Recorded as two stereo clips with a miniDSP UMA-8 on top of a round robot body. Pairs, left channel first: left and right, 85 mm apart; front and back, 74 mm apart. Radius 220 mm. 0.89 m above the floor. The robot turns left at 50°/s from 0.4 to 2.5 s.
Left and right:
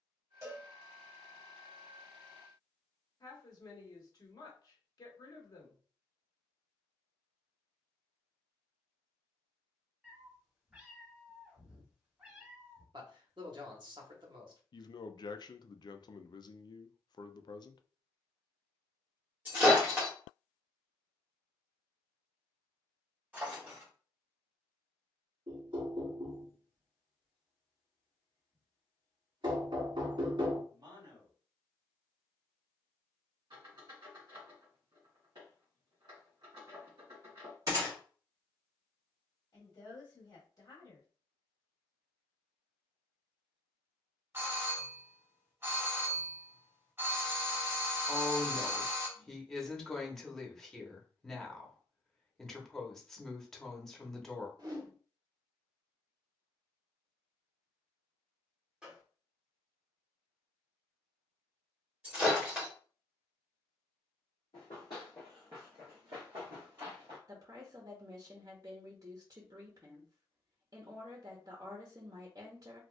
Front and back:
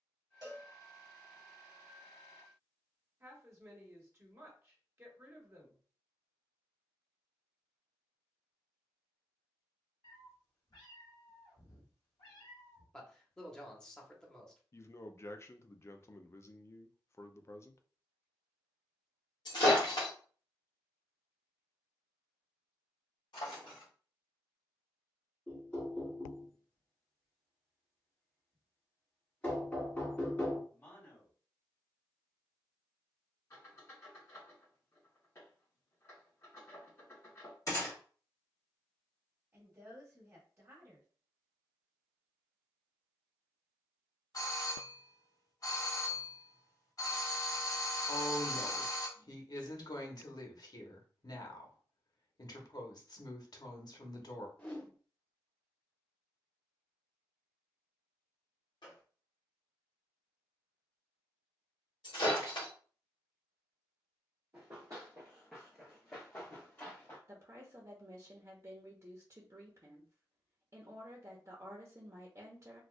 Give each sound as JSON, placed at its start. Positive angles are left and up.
{"t": 0.4, "sound": "a cowbell", "azimuth_deg": -145, "distance_m": 1.5}
{"t": 3.2, "sound": "a woman speaking", "azimuth_deg": 130, "distance_m": 1.5}
{"t": 10.0, "sound": "a cat meowing", "azimuth_deg": -15, "distance_m": 2.0}
{"t": 12.9, "sound": "a man speaking", "azimuth_deg": -80, "distance_m": 1.4}
{"t": 14.7, "sound": "a man speaking", "azimuth_deg": 55, "distance_m": 0.5}
{"t": 19.4, "sound": "breaking glass", "azimuth_deg": -20, "distance_m": 0.7}
{"t": 23.3, "sound": "a drawer", "azimuth_deg": -20, "distance_m": 1.9}
{"t": 25.5, "sound": "knocking", "azimuth_deg": -65, "distance_m": 2.0}
{"t": 30.7, "sound": "a man speaking", "azimuth_deg": -60, "distance_m": 2.0}
{"t": 33.5, "sound": "a squeak", "azimuth_deg": -50, "distance_m": 1.6}
{"t": 37.7, "sound": "a gunshot", "azimuth_deg": -40, "distance_m": 1.9}
{"t": 39.5, "sound": "a woman speaking", "azimuth_deg": 130, "distance_m": 1.5}
{"t": 44.3, "sound": "a doorbell", "azimuth_deg": -30, "distance_m": 2.0}
{"t": 48.1, "sound": "a woman speaking", "azimuth_deg": 5, "distance_m": 1.3}
{"t": 54.6, "sound": "a whoosh", "azimuth_deg": -65, "distance_m": 1.5}
{"t": 58.8, "sound": "a gunshot", "azimuth_deg": -10, "distance_m": 1.2}
{"t": 62.0, "sound": "breaking glass", "azimuth_deg": -15, "distance_m": 1.0}
{"t": 64.5, "sound": "running footsteps", "azimuth_deg": 125, "distance_m": 1.2}
{"t": 67.3, "sound": "a woman speaking", "azimuth_deg": -130, "distance_m": 1.1}